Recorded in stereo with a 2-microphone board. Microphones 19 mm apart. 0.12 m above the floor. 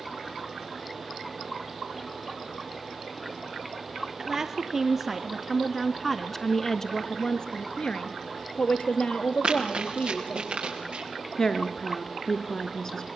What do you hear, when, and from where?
4.2 s a woman speaking: 40° right (ahead or behind), 1.9 m; by 10.4 s 65° left (ahead or behind), 3.5 m
9.4 s running footsteps: 65° right (ahead or behind), 5.5 m; by 11.1 s 75° right (ahead or behind), 6.5 m
11.4 s a woman speaking: 30° left (ahead or behind), 1.4 m